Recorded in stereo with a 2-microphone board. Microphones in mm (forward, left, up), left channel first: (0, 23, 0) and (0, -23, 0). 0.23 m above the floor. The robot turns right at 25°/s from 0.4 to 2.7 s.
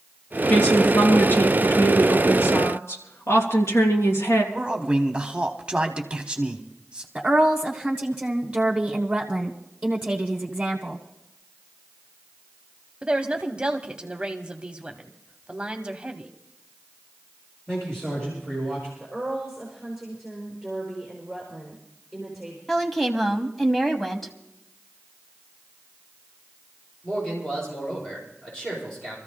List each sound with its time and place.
0.5 s a woman speaking: 30° left, 3 m; by 4.4 s 90° left, 3 m
4.5 s a man speaking: 25° right (ahead or behind), 1.2 m
7.2 s a woman speaking: 15° right (ahead or behind), 1.2 m
13.0 s a woman speaking: 25° right (ahead or behind), 1.1 m
17.7 s a man speaking: 10° left (ahead or behind), 5.5 m
19.0 s a woman speaking: 5° right (ahead or behind), 5 m
22.7 s a woman speaking: 5° left (ahead or behind), 1.3 m
27.0 s a man speaking: 10° left (ahead or behind), 7.5 m